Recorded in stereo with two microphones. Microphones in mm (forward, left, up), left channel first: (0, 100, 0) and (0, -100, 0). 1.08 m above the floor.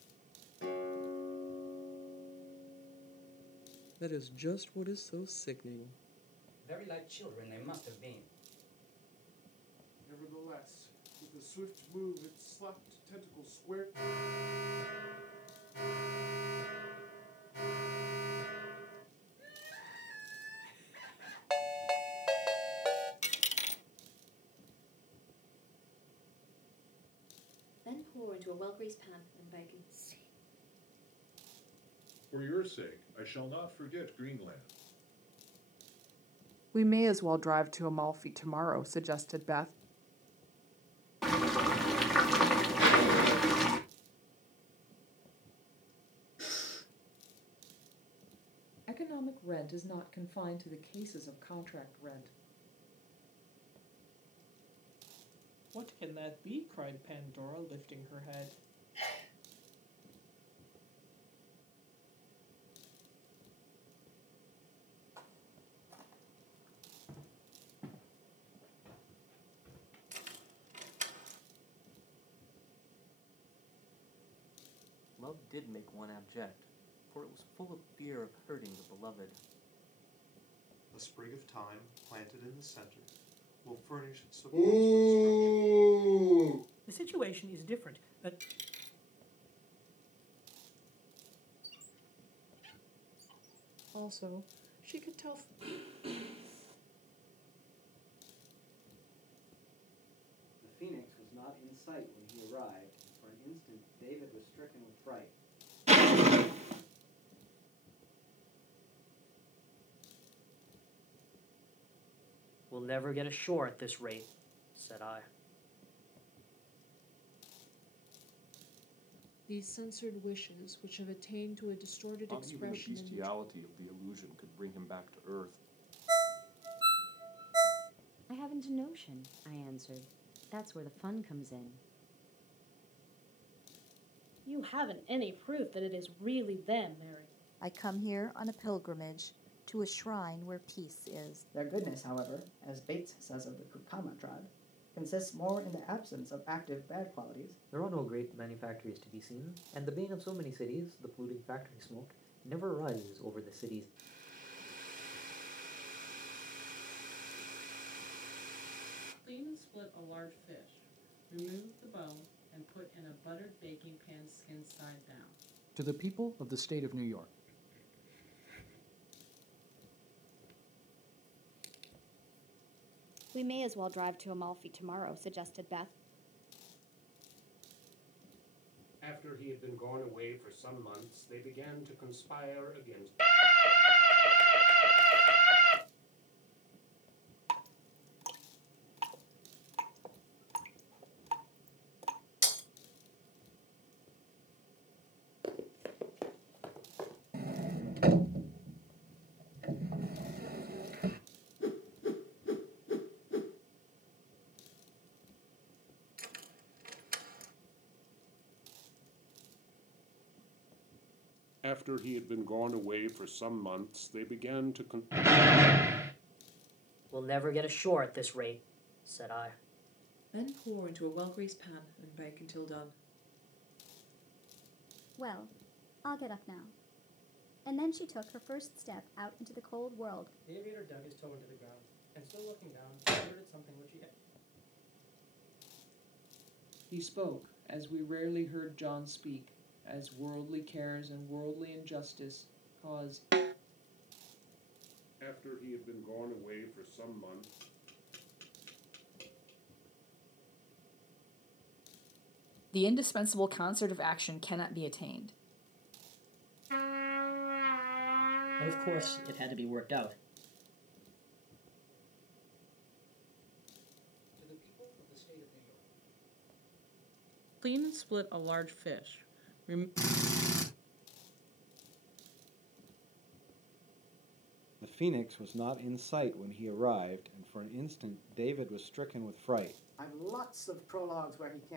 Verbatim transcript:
That is just what is so sickening. Very like children they must have been. Nevertheless, with a swift move, it slapped a tentacle square. Then pour into a well-greased pan and bake in. For your sake, I shall not forget Greenland. We may as well drive to Amalfi tomorrow, suggested Beth. Economic rent is not confined to the cases of contract rent. What can that be? Cried Pandora, lifting her head. Love did make one abject, for it was full of fear of hurting the beloved. A sprig of thyme, planted in the center, will furnish support for instruction. The situation is different, but... Also, she could tell... The phoenix was not in sight when he arrived. For an instant, David was stricken with fright. We'll never get ashore at this rate, said I. These censored wishes, which have attained to a distorted Not expression even the bestiality in of the illusion could bring him back to Earth. I haven't a notion, I answered. That's where the fun comes in. You haven't any proof that it is really them, Mary. I come here on a pilgrimage to a shrine where peace is. Their goodness, however, as Bates says of the Kukama tribe, consists more in the absence of active bad qualities. There are no great manufactories to be seen, and the bane of so many cities, the polluting factory smoke, never rises over the cities. Clean and split a large fish, remove the bone, and put in a buttered baking pan skin side down. To the people of the state of New York. We may as well drive to Amalfi tomorrow, suggested Beth. After he had been gone away for some months, they began to conspire against... After he had been gone away for some months, they began to con- We'll never get ashore at this rate, said I. Then pour into a well-greased pan and bake until done. Well, I'll get up now. And then she took her first step out into the cold world. The aviator dug his toe into the ground, and still looking down, averted something which he... He spoke, as we rarely heard John speak, as worldly cares and worldly injustice cause. After he had been gone away for some months. The indispensable concert of action cannot be attained. But of course, it had to be worked out. To the people of the state of New York. Clean and split a large fish. Rem- the phoenix was not in sight when he arrived, and for an instant David was stricken with fright. I've lots of prologues where he can't.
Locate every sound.
0.6 s a guitar: 85° left, 4.5 m
4.0 s a woman speaking: 55° left (ahead or behind), 0.5 m
6.6 s a man speaking: 45° left (ahead or behind), 7 m
10.1 s a man speaking: 60° left (ahead or behind), 7.5 m
13.9 s an alarm: 60° left (ahead or behind), 7.5 m
19.4 s crying: 60° left (ahead or behind), 3 m
21.5 s a ringtone: centre (ahead or behind), 1.6 m
23.2 s a dropped coin: 35° left (ahead or behind), 0.6 m
27.9 s a woman speaking: 65° left (ahead or behind), 3 m
29.9 s whispering: 50° right (ahead or behind), 0.8 m
32.3 s a man speaking: 75° left (ahead or behind), 3 m
36.7 s a woman speaking: 15° right (ahead or behind), 0.5 m
41.2 s boiling: centre (ahead or behind), 2 m
42.8 s a zipper: 75° left (ahead or behind), 7 m
46.4 s breathing: 85° left, 5.5 m
48.9 s a woman speaking: 55° left (ahead or behind), 1.4 m
55.7 s a woman speaking: 30° right (ahead or behind), 1.8 m
59.0 s a sneeze: 30° left (ahead or behind), 3.5 m
65.2 s footsteps: 15° right (ahead or behind), 1.3 m; by 70.0 s 5° right (ahead or behind), 5 m
70.1 s keys jangling: 40° right (ahead or behind), 1.5 m
75.2 s a man speaking: 20° left (ahead or behind), 1.4 m
80.9 s a man speaking: 20° left (ahead or behind), 3.5 m
84.5 s a shout: 30° left (ahead or behind), 4 m
86.9 s a man speaking: 10° left (ahead or behind), 1.2 m
88.4 s a dropped coin: 40° right (ahead or behind), 1.5 m
91.6 s a squeak: 35° left (ahead or behind), 4.5 m
93.9 s a woman speaking: 45° right (ahead or behind), 0.9 m
95.6 s throat clearing: 30° right (ahead or behind), 2.0 m
100.6 s a man speaking: 45° left (ahead or behind), 3.5 m
105.9 s a zipper: 35° right (ahead or behind), 1.5 m
112.7 s a man speaking: 10° left (ahead or behind), 1.3 m
119.5 s a woman speaking: 50° left (ahead or behind), 1.2 m
122.3 s a man speaking: 20° right (ahead or behind), 1.2 m
126.1 s a ringtone: 20° right (ahead or behind), 0.7 m
128.3 s a woman speaking: 5° right (ahead or behind), 0.7 m
134.5 s a woman speaking: 30° right (ahead or behind), 1.1 m
137.6 s a woman speaking: 15° left (ahead or behind), 0.5 m
141.5 s a man speaking: 20° left (ahead or behind), 1.2 m
147.7 s a man speaking: 5° right (ahead or behind), 1.2 m
154.0 s a hair dryer: 45° right (ahead or behind), 1.7 m
159.2 s a woman speaking: 80° left, 5.5 m
165.8 s a man speaking: 15° right (ahead or behind), 0.6 m
167.5 s a crack: 55° right (ahead or behind), 1.6 m
173.3 s a woman speaking: 30° right (ahead or behind), 0.6 m
179.0 s a man speaking: 60° left (ahead or behind), 7.5 m
183.2 s a scream: 40° left (ahead or behind), 6.5 m
187.5 s dripping: 30° right (ahead or behind), 1.0 m
192.4 s breaking glass: 65° left (ahead or behind), 2 m
195.4 s running footsteps: 25° right (ahead or behind), 1.3 m; by 197.2 s 15° left (ahead or behind), 3 m
197.3 s a sliding door: 50° right (ahead or behind), 1.0 m
201.6 s a whoosh: 80° left, 0.8 m
206.2 s keys jangling: 45° right (ahead or behind), 0.8 m
211.6 s a man speaking: 30° right (ahead or behind), 0.8 m
215.1 s a door slam: 15° right (ahead or behind), 1.2 m
217.1 s a man speaking: 10° left (ahead or behind), 1.5 m
220.3 s a woman speaking: 70° left (ahead or behind), 1.7 m
225.2 s a woman speaking: 20° left (ahead or behind), 0.6 m
230.5 s a man speaking: 55° left (ahead or behind), 4 m
233.1 s a gunshot: 5° right (ahead or behind), 4.5 m
236.9 s a woman speaking: 35° right (ahead or behind), 1.9 m
243.3 s a snare drum: 60° right (ahead or behind), 0.5 m
245.2 s a man speaking: 60° left (ahead or behind), 1.7 m
247.6 s tapping: 10° left (ahead or behind), 3.5 m
252.7 s a man speaking: 25° left (ahead or behind), 0.8 m
256.7 s a trumpet: 55° right (ahead or behind), 2.5 m
258.6 s a man speaking: 40° right (ahead or behind), 1.1 m
264.4 s a man speaking: 65° left (ahead or behind), 8 m
267.6 s a woman speaking: 75° right (ahead or behind), 0.6 m
270.0 s a drill: 15° left (ahead or behind), 4 m
274.8 s a man speaking: 30° right (ahead or behind), 0.7 m
280.0 s a man speaking: 15° left (ahead or behind), 3 m